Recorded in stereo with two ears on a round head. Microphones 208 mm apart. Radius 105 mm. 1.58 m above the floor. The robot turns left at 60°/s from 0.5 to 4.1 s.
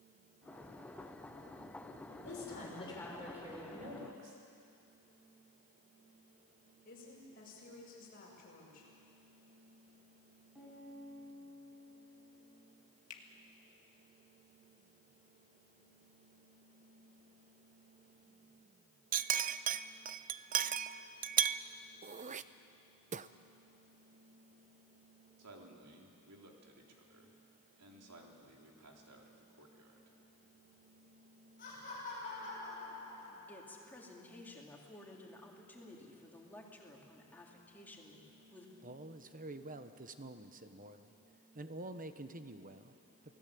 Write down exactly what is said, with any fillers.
This time the traveler carried a notebook. Is it as serious as that, George? Silently, we looked at each other, and silently we passed out of the courtyard. Its presentation afforded an opportunity for the lecture upon affectation with... All is very well at this moment, said Morley, and all may continue well.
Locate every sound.
2.2 s a woman speaking: 60° left, 6 m; by 4.4 s 50° right, 6 m
6.8 s a woman speaking: 40° left (ahead or behind), 7.5 m
10.6 s a piano: 5° right (ahead or behind), 7.5 m
13.1 s a finger snap: 35° left (ahead or behind), 1.8 m
19.1 s a clink: 40° right (ahead or behind), 0.5 m
22.0 s throat clearing: 35° right (ahead or behind), 0.6 m
25.4 s a man speaking: 75° right (ahead or behind), 3.5 m
31.6 s laughter: 35° left (ahead or behind), 9 m
33.5 s a woman speaking: 10° left (ahead or behind), 3.5 m
38.8 s a man speaking: 40° right (ahead or behind), 1.2 m